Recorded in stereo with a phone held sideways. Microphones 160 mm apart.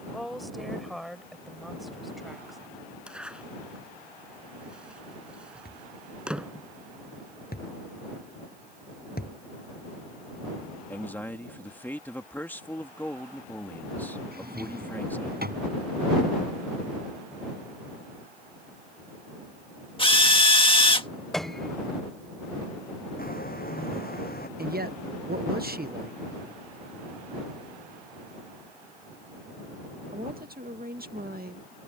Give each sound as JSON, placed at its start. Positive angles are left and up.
{"t": 0.1, "sound": "a woman speaking", "side_deg": 0}
{"t": 3.1, "sound": "a zipper", "side_deg": -5}
{"t": 5.7, "sound": "a thud", "side_deg": 75}
{"t": 10.9, "sound": "a man speaking", "side_deg": 10}
{"t": 14.3, "sound": "a drawer", "side_deg": -80}
{"t": 20.0, "sound": "a drill", "side_deg": 35}
{"t": 21.3, "sound": "a piano", "side_deg": 0}
{"t": 23.2, "sound": "footsteps", "side_deg": 65}
{"t": 24.6, "sound": "a man speaking", "side_deg": -75}
{"t": 30.1, "sound": "a woman speaking", "side_deg": -70}